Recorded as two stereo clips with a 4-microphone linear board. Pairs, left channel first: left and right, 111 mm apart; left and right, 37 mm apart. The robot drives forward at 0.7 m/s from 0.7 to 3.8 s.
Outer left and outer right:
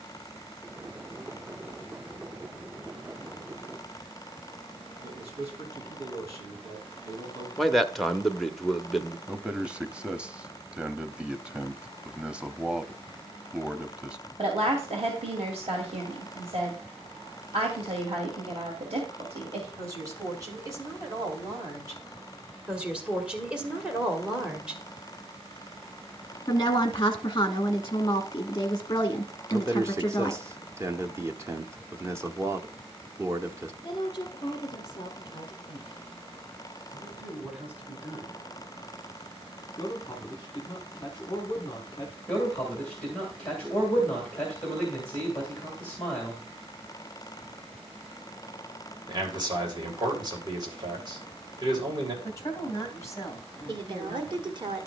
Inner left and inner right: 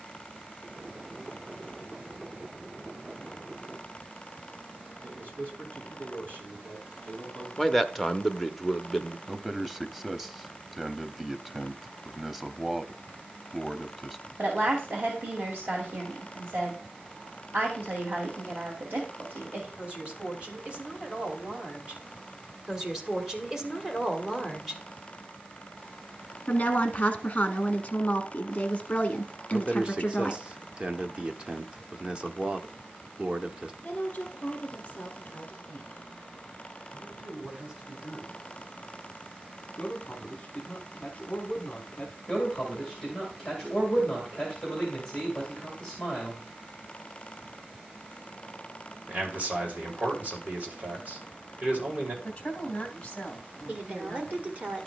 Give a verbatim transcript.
By that time, the bridge will have been... No better success attended the attempt of Nezahualcóyotl, Lord of Tezcatlipoca. But at last, the head bee nurse got a hearing and said, I can tell you how you can get out of the difficulty if... Hosier's fortune is not at all large. Hosier's fortune is not at all large. From now on, past Prahano and until Amalfi, the day was brilliant, and no the temperature dry. Attended the attempt of Nezahualcóyotl, Lord of Tezcatlipoca. Then Ojo quieted himself and tried to think. Do what has to be done. Gorohovich did not catch or would not catch. Gorohovich did not catch or would not catch the malignancy, but he caught the smile. To emphasize the importance of these effects, it is only... But trouble not yourself. He had been elected to tell it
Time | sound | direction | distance
5.0 | a man speaking | 65° right (ahead or behind) | 5 m
7.6 | a man speaking | centre (ahead or behind) | 0.7 m
9.3 | a man speaking | 10° right (ahead or behind) | 0.7 m
14.4 | a woman speaking | 60° right (ahead or behind) | 2.5 m
19.8 | a woman speaking | 30° right (ahead or behind) | 3 m
22.7 | a woman speaking | 10° right (ahead or behind) | 2 m
26.5 | a woman speaking | 30° left (ahead or behind) | 1.0 m
29.5 | a man speaking | 25° right (ahead or behind) | 0.8 m
33.8 | a woman speaking | 40° left (ahead or behind) | 2 m
36.9 | a man speaking | 15° right (ahead or behind) | 3.5 m
39.8 | a man speaking | 25° left (ahead or behind) | 1.8 m
42.3 | a man speaking | 10° left (ahead or behind) | 3 m
49.1 | a man speaking | 40° right (ahead or behind) | 3 m
52.2 | a woman speaking | 30° left (ahead or behind) | 2.5 m
53.7 | a woman speaking | 45° right (ahead or behind) | 1.5 m